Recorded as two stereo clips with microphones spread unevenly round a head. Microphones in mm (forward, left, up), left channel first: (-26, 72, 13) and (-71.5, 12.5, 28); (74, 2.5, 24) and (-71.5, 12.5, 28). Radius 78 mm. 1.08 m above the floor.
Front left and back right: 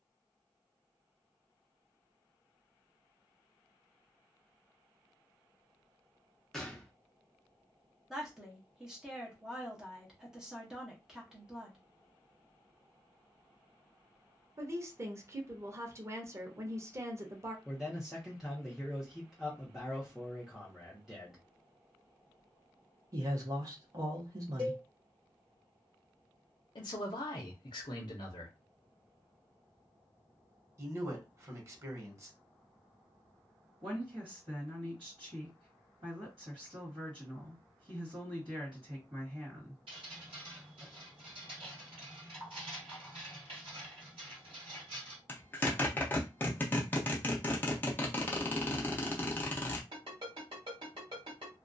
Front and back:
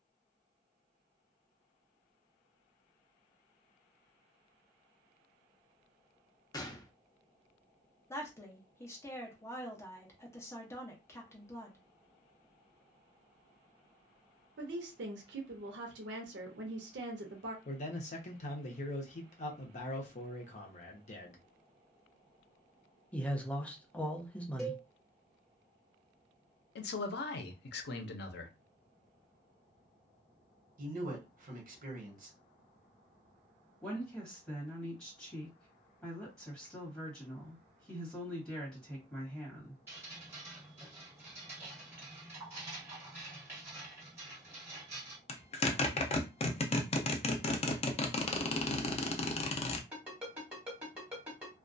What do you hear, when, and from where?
6.5 s a gunshot: straight ahead, 0.6 m
8.1 s a woman speaking: 30° right, 0.7 m
14.6 s a woman speaking: 175° left, 0.7 m
17.6 s a man speaking: 35° right, 0.8 m
23.1 s a man speaking: 80° right, 0.6 m
24.6 s a cowbell: 95° right, 1.0 m
26.8 s a man speaking: 10° left, 0.6 m
30.8 s a man speaking: straight behind, 1.1 m
33.8 s a woman speaking: 90° right, 1.3 m
39.9 s dripping: 110° right, 1.4 m
45.3 s a zipper: 10° left, 0.5 m
49.9 s a ringtone: 105° right, 1.5 m